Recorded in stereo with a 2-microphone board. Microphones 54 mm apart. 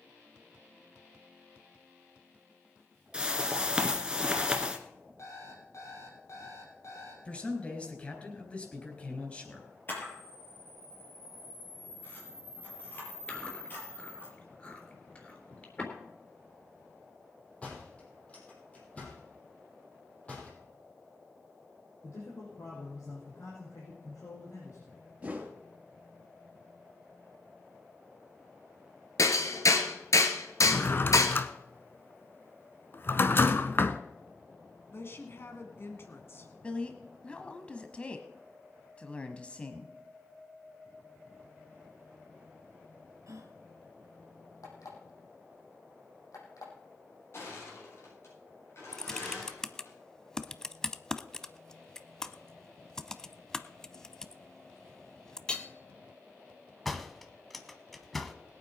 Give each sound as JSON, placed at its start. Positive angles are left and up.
{"t": 3.1, "sound": "a whoosh", "side_deg": -20, "distance_m": 1.6}
{"t": 5.2, "sound": "an alarm clock", "side_deg": 60, "distance_m": 3.0}
{"t": 7.2, "sound": "a man speaking", "side_deg": 20, "distance_m": 4.0}
{"t": 9.9, "sound": "a camera shutter", "side_deg": 40, "distance_m": 5.5}
{"t": 13.3, "sound": "chewing", "side_deg": 25, "distance_m": 3.5}
{"t": 17.6, "sound": "a door slam", "side_deg": 25, "distance_m": 4.5}
{"t": 22.0, "sound": "a man speaking", "side_deg": 65, "distance_m": 5.5}
{"t": 25.2, "sound": "a whoosh", "side_deg": -20, "distance_m": 3.0}
{"t": 29.2, "sound": "hammering", "side_deg": 70, "distance_m": 1.8}
{"t": 30.6, "sound": "a drawer", "side_deg": 45, "distance_m": 0.9}
{"t": 34.9, "sound": "a woman speaking", "side_deg": 45, "distance_m": 1.4}
{"t": 36.6, "sound": "a woman speaking", "side_deg": 20, "distance_m": 1.0}
{"t": 43.3, "sound": "a gasp", "side_deg": -75, "distance_m": 2.5}
{"t": 44.6, "sound": "an alarm clock", "side_deg": 80, "distance_m": 5.0}
{"t": 47.3, "sound": "crushing", "side_deg": 55, "distance_m": 8.5}
{"t": 48.9, "sound": "typing on a keyboard", "side_deg": 10, "distance_m": 0.6}
{"t": 55.5, "sound": "hammering", "side_deg": 20, "distance_m": 1.1}
{"t": 56.9, "sound": "a door slam", "side_deg": 5, "distance_m": 1.0}